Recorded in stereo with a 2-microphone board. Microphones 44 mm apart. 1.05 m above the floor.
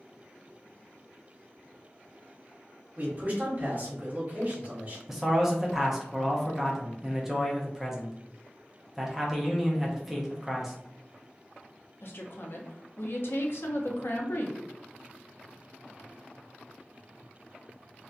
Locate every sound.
3.0 s a man speaking: 40° right (ahead or behind), 1.0 m
5.1 s a man speaking: 10° right (ahead or behind), 0.5 m
12.0 s a woman speaking: 60° left (ahead or behind), 0.5 m